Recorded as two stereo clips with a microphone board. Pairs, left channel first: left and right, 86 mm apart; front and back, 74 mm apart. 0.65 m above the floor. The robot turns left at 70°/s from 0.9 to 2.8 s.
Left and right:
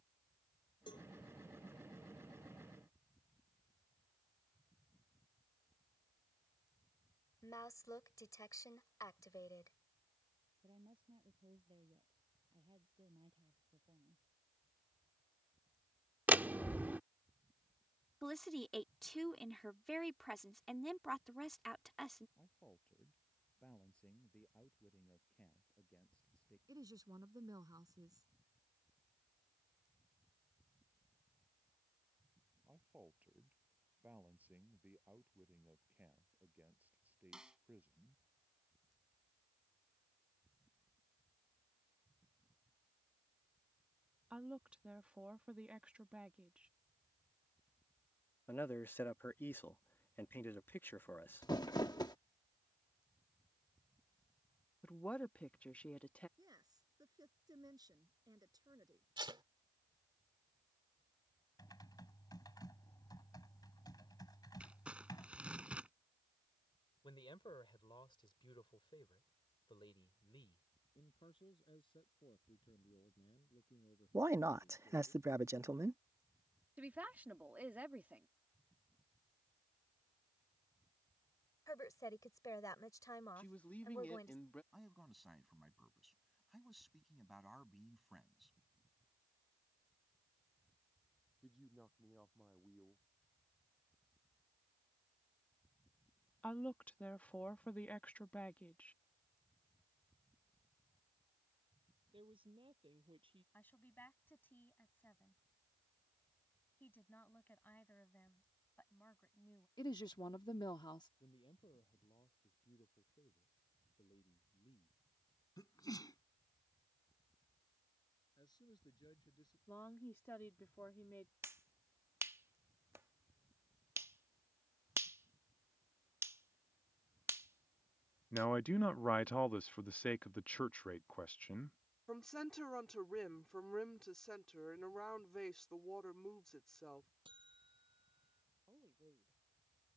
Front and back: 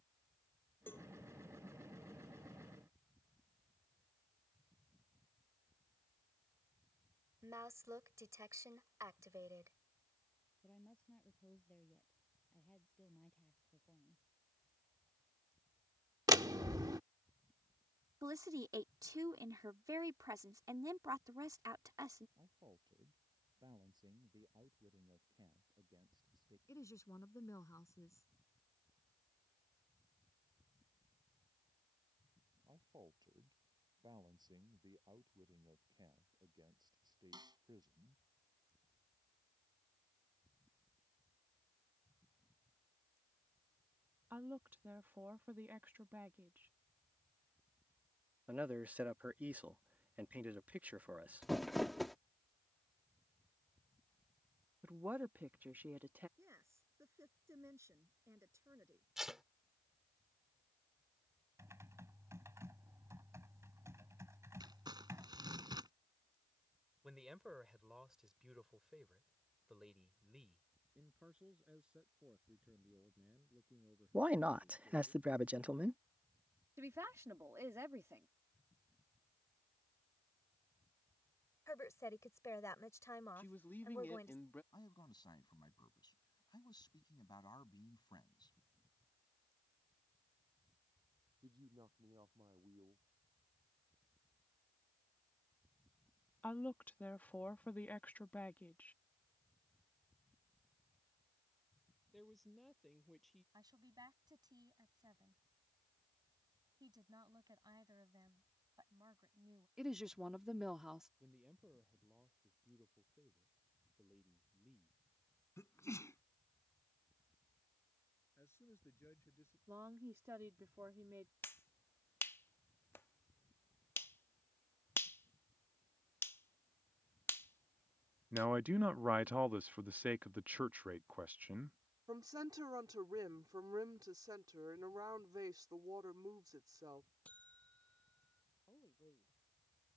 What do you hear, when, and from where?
0.9 s a cowbell: 60° left; by 1.1 s 50° left
7.4 s a woman speaking: 135° left
10.6 s a woman speaking: 75° right
16.3 s a door slam: 160° right
18.2 s a woman speaking: 175° left
22.4 s a man speaking: 165° left
26.7 s a woman speaking: 45° right
32.7 s a man speaking: 160° right
37.3 s a snare drum: 170° right
44.3 s a woman speaking: 155° right
48.5 s a man speaking: 130° left
51.4 s crumpling: 90° left
54.8 s a woman speaking: 150° left
56.4 s a woman speaking: 130° right
59.2 s tape being pulled: 100° right
61.6 s typing on a keyboard: 130° left
64.6 s crumpling: 165° right
67.0 s a man speaking: 95° left
71.0 s a man speaking: 100° left
74.1 s a man speaking: 120° right
76.8 s a woman speaking: 155° right
81.7 s a woman speaking: 45° left
83.4 s a man speaking: 30° left
84.7 s a man speaking: straight ahead
91.4 s a man speaking: straight behind
96.4 s a woman speaking: 35° left
102.1 s a woman speaking: 90° right
103.5 s a woman speaking: 155° left
109.8 s a woman speaking: 100° left
111.2 s a man speaking: 100° left
115.6 s a sneeze: 45° left
118.4 s a man speaking: 55° left
119.7 s a woman speaking: 145° left
121.4 s a finger snap: 45° right
128.3 s a man speaking: 145° left
132.1 s a woman speaking: 175° left
137.2 s a buzzer: 70° right
138.7 s a woman speaking: 35° right